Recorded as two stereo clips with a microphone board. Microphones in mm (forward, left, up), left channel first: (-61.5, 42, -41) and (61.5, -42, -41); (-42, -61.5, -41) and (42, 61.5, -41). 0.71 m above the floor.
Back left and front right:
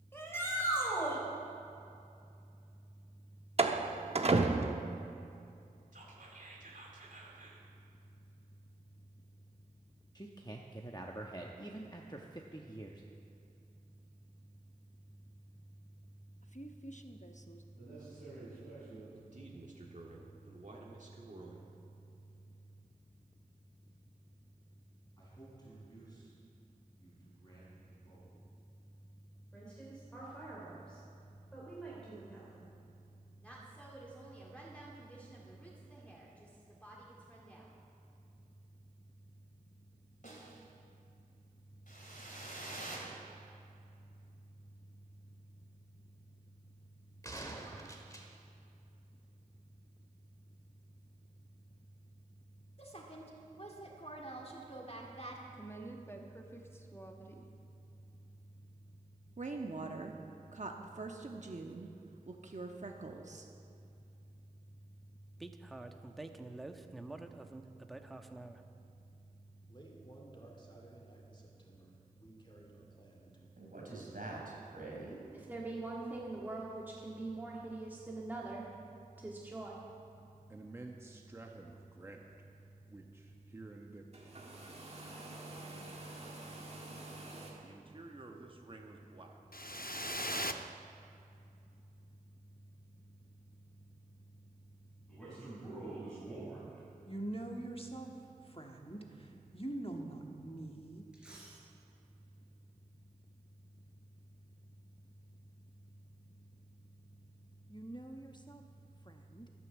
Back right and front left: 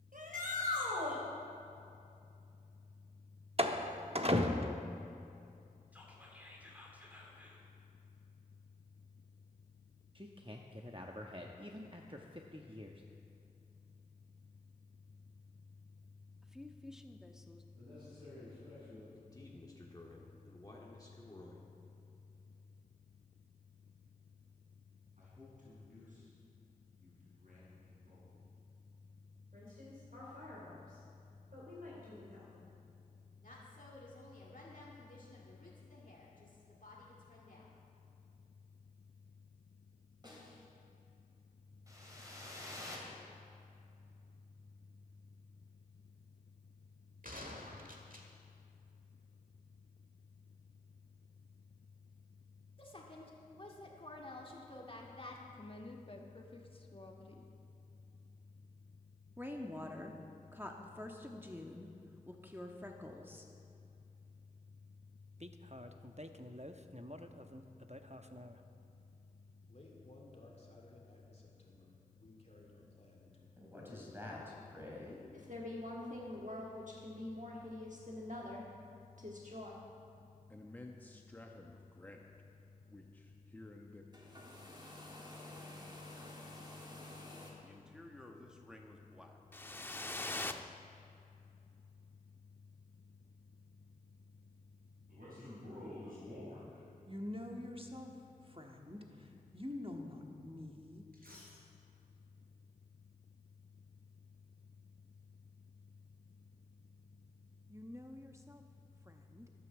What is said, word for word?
She can't get it out of her head, even after fifty years. A few fishing vessels. The necessary inspection. Indeed, Mister Duran. And why Miss Gilroy? I hope to introduce you to grand people. For instance, our fireworks. But we might do without them. Not so. It is only a rundown condition of the roots of the hair, just as the body gets run down. The second was that Coronel should go back that commended by perfect suavity. Rainwater, caught first of June, will cure freckles. Beat hard and bake in a loaf in a moderate oven about half an hour. Late one dark Saturday night in September, we carried our plan into... What is that, pray? If there be one thing in the world which can be more hideous than another, 'tis joy. An immense stratum of granite, which, here in the depth... The interior of this ring was black. The Western world is warned. You know yourself, friend. You know not me. You know yourself, friend.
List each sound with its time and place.
0.1 s a shout: 70° left, 3.5 m
3.6 s a door slam: 10° left, 0.7 m
5.9 s whispering: 20° right, 2.5 m
10.2 s a man speaking: 95° left, 0.7 m
16.4 s a woman speaking: 140° left, 0.8 m
17.7 s a man speaking: straight ahead, 5.5 m
19.1 s a man speaking: 60° right, 1.4 m
25.2 s a man speaking: 80° left, 5.5 m
29.5 s a woman speaking: 65° left, 2.5 m
33.4 s a woman speaking: 135° right, 1.8 m
40.2 s a snare drum: 115° left, 3 m
41.9 s a whoosh: 125° left, 2.5 m
47.2 s a gunshot: 80° left, 1.5 m
52.8 s a woman speaking: 170° right, 1.6 m
55.5 s a woman speaking: 150° right, 1.1 m
59.4 s a woman speaking: 15° right, 0.8 m
65.4 s a man speaking: 55° left, 0.7 m
69.7 s a man speaking: 160° right, 2.5 m
73.6 s a man speaking: 20° right, 3.5 m
75.3 s a woman speaking: 40° left, 1.4 m
80.5 s a man speaking: 70° right, 0.8 m
84.1 s a hair dryer: straight ahead, 1.8 m
87.6 s a man speaking: 25° right, 1.1 m
89.5 s a whoosh: 160° left, 0.5 m
95.1 s a man speaking: 55° left, 5 m
97.1 s a woman speaking: 100° left, 1.2 m
101.1 s a dropped coin: 50° left, 3 m
107.7 s a woman speaking: 115° left, 0.6 m